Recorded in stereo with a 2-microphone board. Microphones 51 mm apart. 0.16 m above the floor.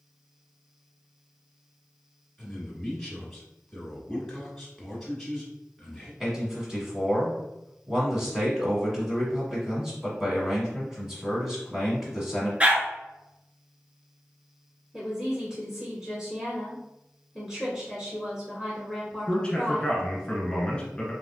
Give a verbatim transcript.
And in the meat shops, there are woodcocks, partridges, and... eighteen fifty-four won the state over to the Republicans, but by arrangement transferred his claim to the Senate. It was easy to deceive Josiana, entrenched as she was behind a rampart of pride. Who'd have forgotten for the moment that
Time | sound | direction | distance
2.4 | a man speaking | centre (ahead or behind) | 1.4 m
6.2 | a man speaking | 10° right (ahead or behind) | 1.3 m
12.6 | a dog barking | 25° right (ahead or behind) | 0.7 m
14.9 | a woman speaking | 15° right (ahead or behind) | 1.4 m
19.3 | a man speaking | 20° left (ahead or behind) | 1.6 m